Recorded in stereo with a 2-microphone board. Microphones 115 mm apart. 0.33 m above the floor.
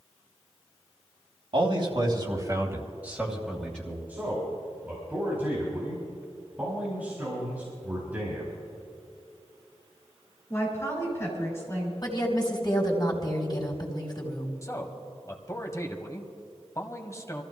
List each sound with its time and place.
1.5 s a man speaking: 55° right (ahead or behind), 2.5 m; by 4.0 s 15° left (ahead or behind), 2 m
4.1 s a man speaking: 15° right (ahead or behind), 4 m
10.5 s a woman speaking: 25° left (ahead or behind), 5 m
12.0 s a woman speaking: 40° left (ahead or behind), 3 m
14.6 s a man speaking: 25° left (ahead or behind), 1.5 m